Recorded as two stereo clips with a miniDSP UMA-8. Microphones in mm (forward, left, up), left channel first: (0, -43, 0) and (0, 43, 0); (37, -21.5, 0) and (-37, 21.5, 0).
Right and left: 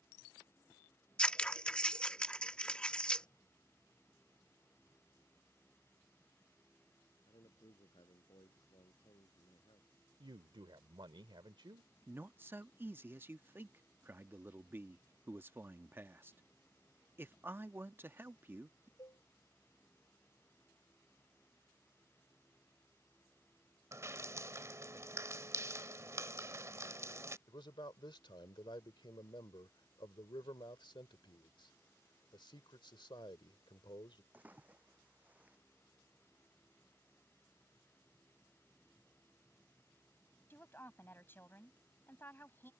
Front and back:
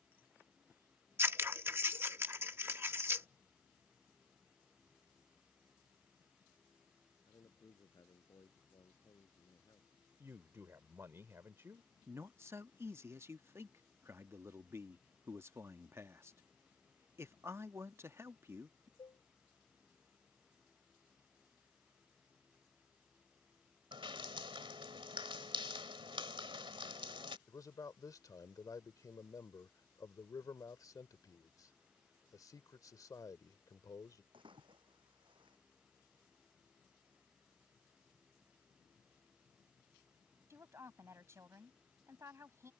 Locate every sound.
1.2 s scissors: 160° right
7.3 s a man speaking: 70° right
10.2 s a man speaking: 95° left
12.1 s a man speaking: 125° left
19.0 s a cowbell: 55° right
23.9 s dripping: 145° left
27.5 s a man speaking: 75° right
34.3 s a splash: 160° left
40.5 s a woman speaking: 155° right